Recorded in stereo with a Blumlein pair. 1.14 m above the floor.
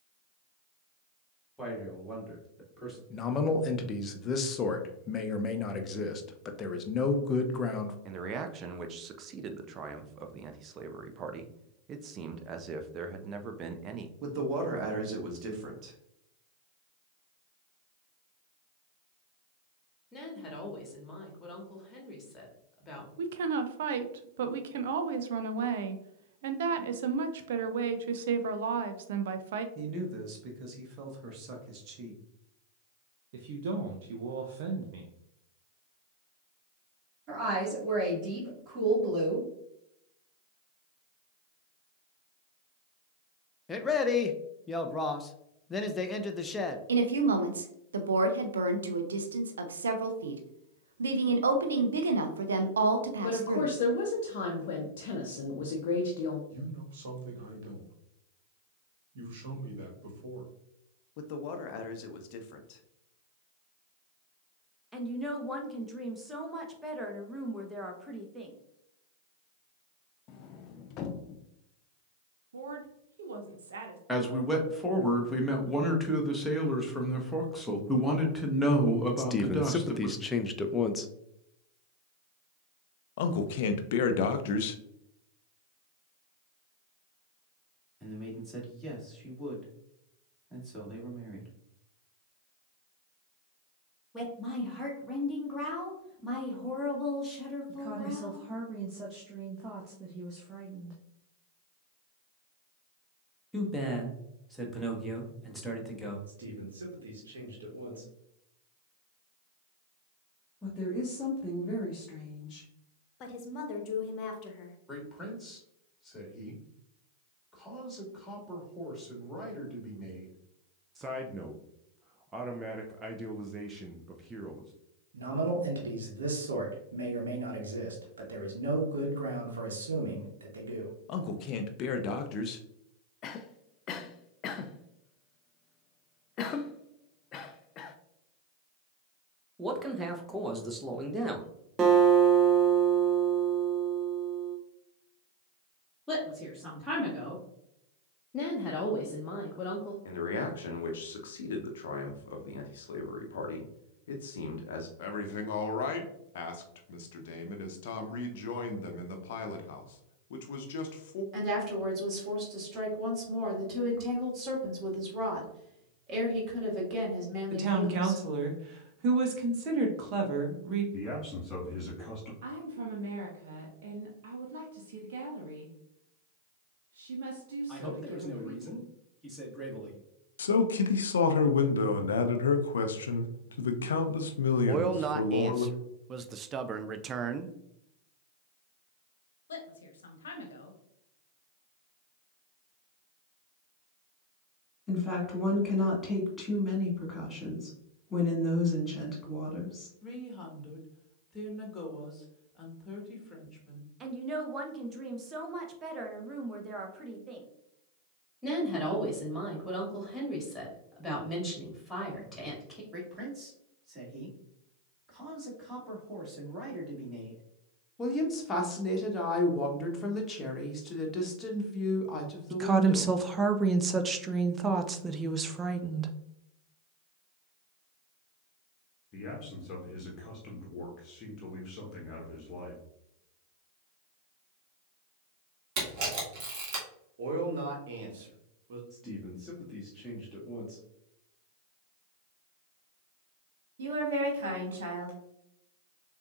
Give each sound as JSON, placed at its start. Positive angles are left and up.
{"t": 1.6, "sound": "a man speaking", "azimuth_deg": 0, "distance_m": 2.0}
{"t": 3.1, "sound": "a man speaking", "azimuth_deg": 25, "distance_m": 0.7}
{"t": 8.1, "sound": "a man speaking", "azimuth_deg": -30, "distance_m": 0.6}
{"t": 14.2, "sound": "a man speaking", "azimuth_deg": -35, "distance_m": 1.3}
{"t": 20.1, "sound": "a woman speaking", "azimuth_deg": 15, "distance_m": 1.6}
{"t": 23.2, "sound": "a woman speaking", "azimuth_deg": -60, "distance_m": 0.6}
{"t": 29.8, "sound": "a man speaking", "azimuth_deg": -35, "distance_m": 1.2}
{"t": 33.3, "sound": "a man speaking", "azimuth_deg": -50, "distance_m": 0.6}
{"t": 37.3, "sound": "a woman speaking", "azimuth_deg": -35, "distance_m": 2.5}
{"t": 43.7, "sound": "a man speaking", "azimuth_deg": 15, "distance_m": 0.5}
{"t": 46.9, "sound": "a woman speaking", "azimuth_deg": -70, "distance_m": 0.7}
{"t": 53.2, "sound": "a woman speaking", "azimuth_deg": 50, "distance_m": 0.7}
{"t": 56.5, "sound": "a man speaking", "azimuth_deg": -55, "distance_m": 1.5}
{"t": 61.2, "sound": "a man speaking", "azimuth_deg": 45, "distance_m": 0.7}
{"t": 64.9, "sound": "a woman speaking", "azimuth_deg": -5, "distance_m": 1.0}
{"t": 70.3, "sound": "a sliding door", "azimuth_deg": 35, "distance_m": 0.5}
{"t": 72.5, "sound": "a woman speaking", "azimuth_deg": -65, "distance_m": 0.9}
{"t": 74.1, "sound": "a man speaking", "azimuth_deg": 0, "distance_m": 1.1}
{"t": 79.2, "sound": "a man speaking", "azimuth_deg": 15, "distance_m": 0.6}
{"t": 83.2, "sound": "a man speaking", "azimuth_deg": 50, "distance_m": 0.6}
{"t": 88.0, "sound": "a man speaking", "azimuth_deg": -10, "distance_m": 2.5}
{"t": 94.1, "sound": "a woman speaking", "azimuth_deg": 0, "distance_m": 1.6}
{"t": 97.7, "sound": "a woman speaking", "azimuth_deg": -25, "distance_m": 1.0}
{"t": 103.5, "sound": "a man speaking", "azimuth_deg": 0, "distance_m": 1.3}
{"t": 106.3, "sound": "a man speaking", "azimuth_deg": -60, "distance_m": 1.2}
{"t": 110.6, "sound": "a woman speaking", "azimuth_deg": 10, "distance_m": 1.3}
{"t": 113.2, "sound": "a woman speaking", "azimuth_deg": 40, "distance_m": 1.1}
{"t": 114.9, "sound": "a man speaking", "azimuth_deg": 5, "distance_m": 2.0}
{"t": 121.0, "sound": "a man speaking", "azimuth_deg": -15, "distance_m": 0.6}
{"t": 125.1, "sound": "a man speaking", "azimuth_deg": -65, "distance_m": 1.1}
{"t": 131.1, "sound": "a man speaking", "azimuth_deg": 35, "distance_m": 0.6}
{"t": 133.2, "sound": "a cough", "azimuth_deg": 30, "distance_m": 0.6}
{"t": 139.6, "sound": "a man speaking", "azimuth_deg": -10, "distance_m": 1.0}
{"t": 141.8, "sound": "a guitar", "azimuth_deg": -20, "distance_m": 1.1}
{"t": 146.1, "sound": "a woman speaking", "azimuth_deg": 0, "distance_m": 1.7}
{"t": 148.3, "sound": "a woman speaking", "azimuth_deg": 25, "distance_m": 0.9}
{"t": 150.1, "sound": "a man speaking", "azimuth_deg": 60, "distance_m": 0.8}
{"t": 155.0, "sound": "a man speaking", "azimuth_deg": 55, "distance_m": 0.8}
{"t": 161.3, "sound": "a woman speaking", "azimuth_deg": -35, "distance_m": 2.0}
{"t": 167.5, "sound": "a woman speaking", "azimuth_deg": -40, "distance_m": 1.2}
{"t": 170.9, "sound": "a man speaking", "azimuth_deg": 25, "distance_m": 1.9}
{"t": 172.4, "sound": "a woman speaking", "azimuth_deg": -55, "distance_m": 1.0}
{"t": 177.7, "sound": "a man speaking", "azimuth_deg": -5, "distance_m": 1.8}
{"t": 180.4, "sound": "a man speaking", "azimuth_deg": 65, "distance_m": 0.5}
{"t": 184.7, "sound": "a man speaking", "azimuth_deg": -25, "distance_m": 0.5}
{"t": 189.5, "sound": "a woman speaking", "azimuth_deg": 65, "distance_m": 1.1}
{"t": 194.9, "sound": "a woman speaking", "azimuth_deg": 15, "distance_m": 2.0}
{"t": 200.0, "sound": "a woman speaking", "azimuth_deg": 15, "distance_m": 1.6}
{"t": 204.0, "sound": "a woman speaking", "azimuth_deg": -25, "distance_m": 1.0}
{"t": 208.4, "sound": "a woman speaking", "azimuth_deg": 5, "distance_m": 2.5}
{"t": 212.9, "sound": "a man speaking", "azimuth_deg": -20, "distance_m": 2.5}
{"t": 218.0, "sound": "a woman speaking", "azimuth_deg": 20, "distance_m": 1.3}
{"t": 222.5, "sound": "a woman speaking", "azimuth_deg": -20, "distance_m": 0.6}
{"t": 229.1, "sound": "a man speaking", "azimuth_deg": 35, "distance_m": 1.1}
{"t": 235.8, "sound": "a camera shutter", "azimuth_deg": -40, "distance_m": 2.5}
{"t": 237.2, "sound": "a man speaking", "azimuth_deg": -55, "distance_m": 1.3}
{"t": 238.9, "sound": "a man speaking", "azimuth_deg": 5, "distance_m": 1.5}
{"t": 243.8, "sound": "a woman speaking", "azimuth_deg": -55, "distance_m": 1.7}